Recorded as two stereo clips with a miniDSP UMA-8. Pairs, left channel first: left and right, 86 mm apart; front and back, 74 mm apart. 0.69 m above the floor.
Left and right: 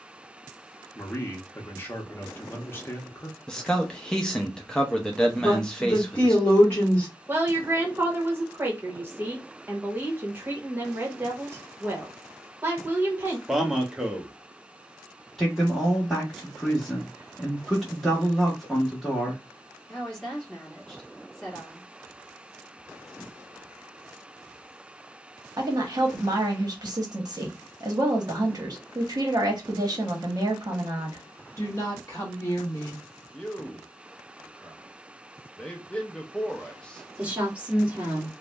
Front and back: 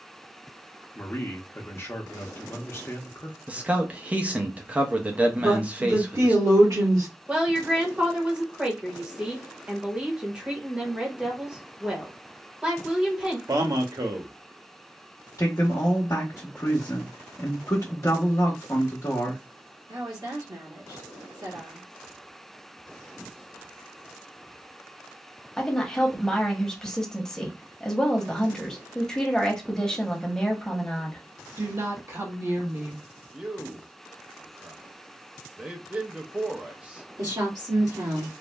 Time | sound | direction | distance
0.9 | a man speaking | 35° left | 0.8 m
3.5 | a man speaking | 155° left | 0.6 m
5.4 | a woman speaking | 155° left | 1.5 m
7.3 | a woman speaking | 120° right | 1.1 m
13.5 | a man speaking | 175° right | 0.8 m
15.4 | a man speaking | 5° left | 1.0 m
19.9 | a woman speaking | 175° left | 1.6 m
25.6 | a woman speaking | 80° right | 1.1 m
31.6 | a woman speaking | 140° left | 1.8 m
33.3 | a man speaking | 145° left | 0.6 m
37.2 | a woman speaking | 165° right | 2 m